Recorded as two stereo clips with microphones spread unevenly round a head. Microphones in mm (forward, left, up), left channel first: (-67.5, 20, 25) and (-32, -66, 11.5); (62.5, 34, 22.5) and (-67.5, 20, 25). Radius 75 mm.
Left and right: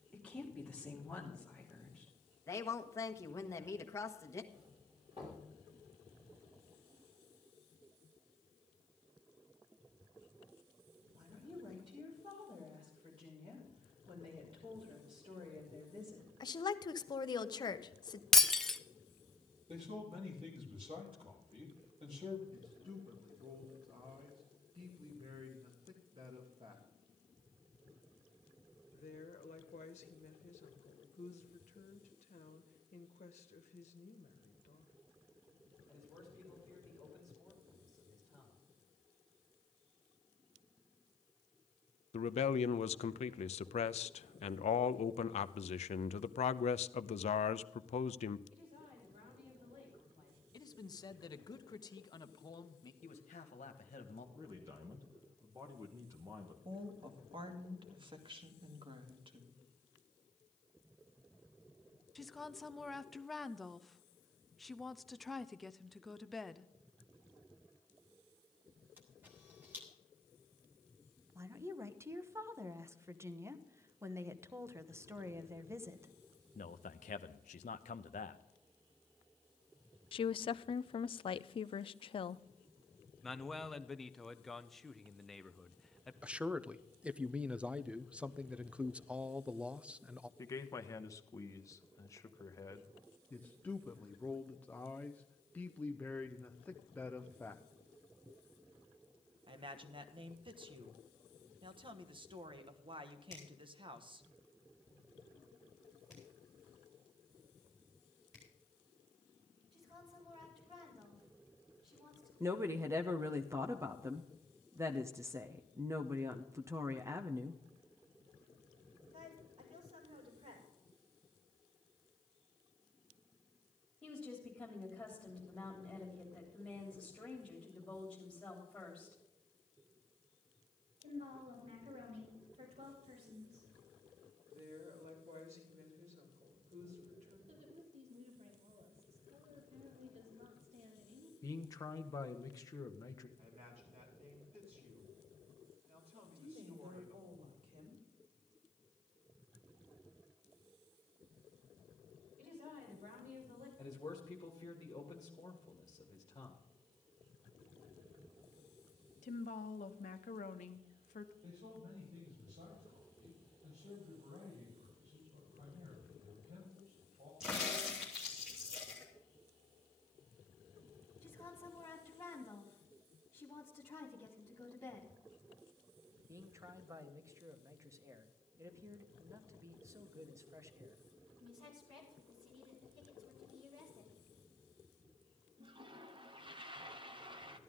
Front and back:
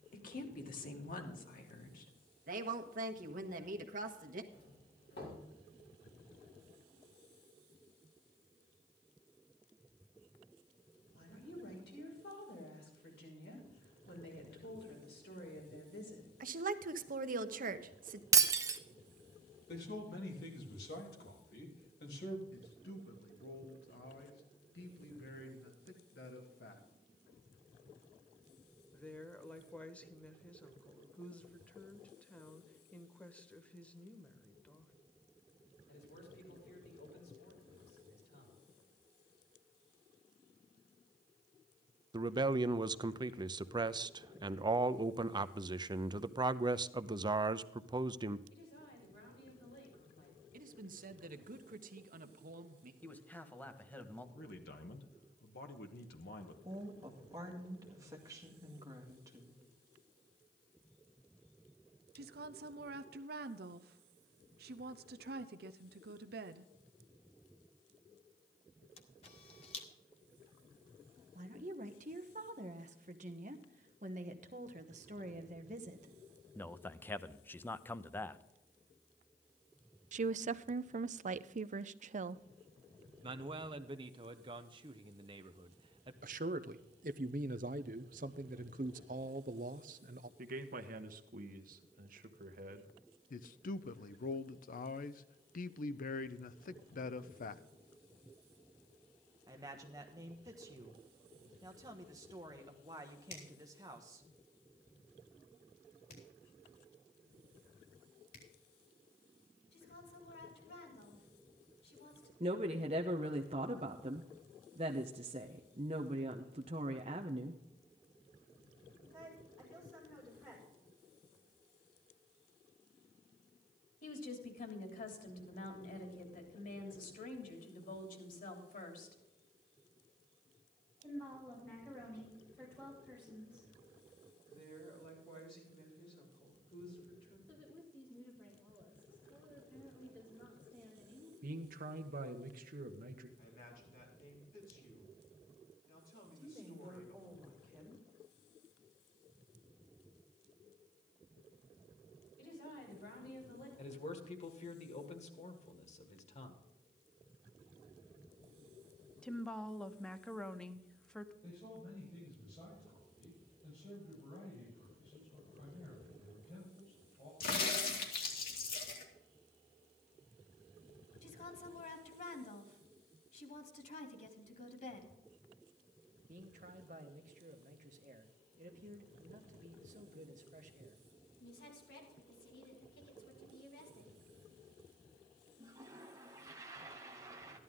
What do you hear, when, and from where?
0.1 s a woman speaking: 30° left, 2 m
2.5 s a woman speaking: 165° left, 1.3 m
4.5 s a doorbell: 10° right, 6 m
11.1 s a woman speaking: 5° right, 6 m
16.4 s a woman speaking: 160° left, 1.0 m
18.3 s breaking glass: 170° left, 0.7 m
19.7 s a man speaking: 10° right, 3.5 m
22.5 s a man speaking: 5° right, 2.5 m
28.9 s a woman speaking: 85° left, 1.3 m
35.9 s a man speaking: 5° left, 6 m
42.1 s a man speaking: 125° left, 0.6 m
48.5 s a woman speaking: 20° right, 8 m
50.5 s a man speaking: 160° left, 1.1 m
53.0 s a man speaking: 85° left, 1.4 m
54.4 s a man speaking: 5° left, 1.2 m
56.6 s a woman speaking: 105° right, 2 m
62.1 s a woman speaking: 155° right, 0.6 m
69.0 s a camera shutter: 15° left, 1.2 m
71.3 s a woman speaking: 135° right, 1.0 m
76.5 s a man speaking: 80° left, 0.6 m
80.1 s a woman speaking: 150° left, 0.5 m
83.2 s a man speaking: 175° right, 0.6 m
86.2 s a man speaking: 150° right, 0.6 m
90.4 s a man speaking: 165° left, 1.1 m
93.3 s a man speaking: 35° left, 0.6 m
99.5 s a man speaking: 105° right, 1.4 m
103.3 s a finger snap: 20° left, 4.5 m
109.7 s a woman speaking: straight ahead, 6 m
112.4 s a woman speaking: 130° right, 0.7 m
119.1 s a woman speaking: 80° right, 6 m
124.0 s a woman speaking: 30° left, 3 m
131.0 s a woman speaking: 70° right, 6.5 m
134.5 s a woman speaking: 55° right, 4.5 m
137.5 s a woman speaking: 75° right, 3 m
141.4 s a man speaking: 165° left, 1.0 m
143.4 s a man speaking: 30° right, 4.5 m
146.3 s a woman speaking: 85° right, 5.5 m
152.4 s a woman speaking: 30° right, 8.5 m
153.8 s a man speaking: 45° left, 1.9 m
159.2 s a woman speaking: 90° left, 0.9 m
161.4 s a man speaking: 55° right, 8.5 m
167.4 s a crack: 20° left, 3 m
171.2 s a woman speaking: 40° left, 3 m
176.3 s a man speaking: 130° right, 1.4 m
181.4 s a woman speaking: 10° right, 5 m
185.6 s a toilet flushing: 105° right, 1.0 m